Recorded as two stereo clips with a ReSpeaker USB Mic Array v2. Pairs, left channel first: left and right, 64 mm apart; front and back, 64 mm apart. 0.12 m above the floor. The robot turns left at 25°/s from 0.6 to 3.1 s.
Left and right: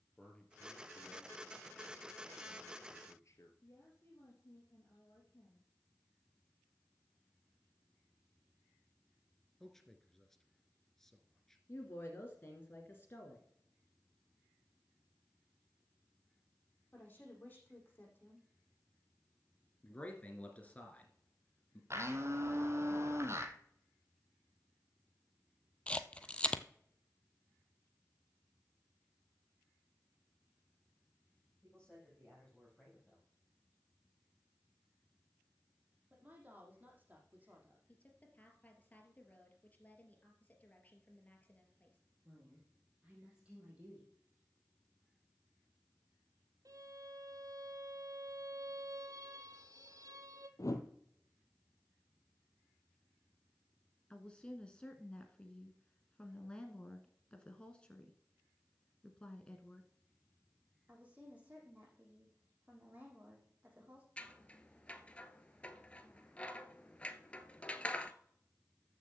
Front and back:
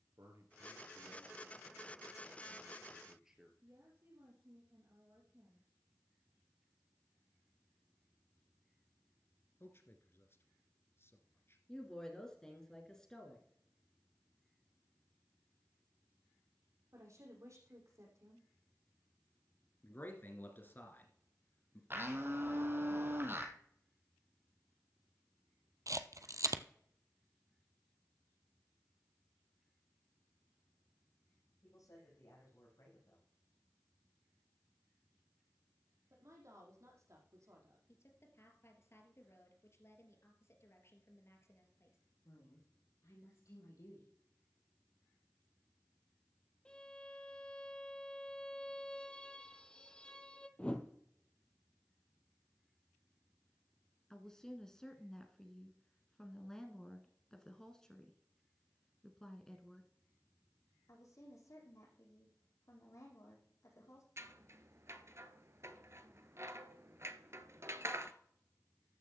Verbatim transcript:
Burning King, he also is not a good character. Yeah, I've seen Lion King and I like him. Coachmakers estimate so much. You bore those things like a stoic. But I should have wished to accept him. The great thing left aside. People said that the adders were afraid of them. But my doll was not stuffed with sawdust. He took the path by the side of the road, which led in the opposite direction from the Maximum place. William, I must do my duty. I will soon ascertain that for you from the landlord of the hostelry, replied Edward. I will soon ascertain that for you from the landlord of the hostelry.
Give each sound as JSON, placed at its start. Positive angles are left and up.
{"t": 0.2, "sound": "a man speaking", "azimuth_deg": 165, "distance_m": 1.9}
{"t": 3.6, "sound": "a woman speaking", "azimuth_deg": 130, "distance_m": 3.0}
{"t": 9.6, "sound": "a man speaking", "azimuth_deg": 10, "distance_m": 1.8}
{"t": 11.7, "sound": "a woman speaking", "azimuth_deg": 75, "distance_m": 1.9}
{"t": 16.9, "sound": "a woman speaking", "azimuth_deg": 150, "distance_m": 6.0}
{"t": 19.8, "sound": "a man speaking", "azimuth_deg": 35, "distance_m": 1.9}
{"t": 21.9, "sound": "a blender", "azimuth_deg": -130, "distance_m": 1.4}
{"t": 25.9, "sound": "a camera shutter", "azimuth_deg": 160, "distance_m": 0.7}
{"t": 31.6, "sound": "a man speaking", "azimuth_deg": 10, "distance_m": 6.0}
{"t": 36.1, "sound": "a woman speaking", "azimuth_deg": -150, "distance_m": 5.0}
{"t": 37.9, "sound": "a woman speaking", "azimuth_deg": 30, "distance_m": 3.0}
{"t": 42.2, "sound": "a woman speaking", "azimuth_deg": -25, "distance_m": 4.0}
{"t": 46.6, "sound": "a violin", "azimuth_deg": -75, "distance_m": 0.8}
{"t": 50.6, "sound": "a whoosh", "azimuth_deg": 70, "distance_m": 1.2}
{"t": 54.1, "sound": "a woman speaking", "azimuth_deg": 60, "distance_m": 1.2}
{"t": 60.9, "sound": "a woman speaking", "azimuth_deg": -25, "distance_m": 6.5}
{"t": 64.2, "sound": "scissors", "azimuth_deg": 155, "distance_m": 0.8}